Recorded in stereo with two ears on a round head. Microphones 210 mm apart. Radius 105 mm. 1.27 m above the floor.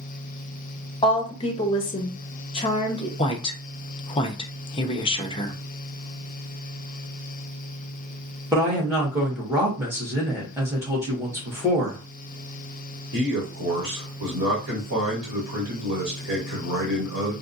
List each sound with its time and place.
1.0 s a woman speaking: 20° left (ahead or behind), 0.9 m
3.2 s a woman speaking: 20° left (ahead or behind), 0.6 m
8.5 s a woman speaking: 10° right (ahead or behind), 1.7 m
13.1 s a man speaking: 60° right (ahead or behind), 1.6 m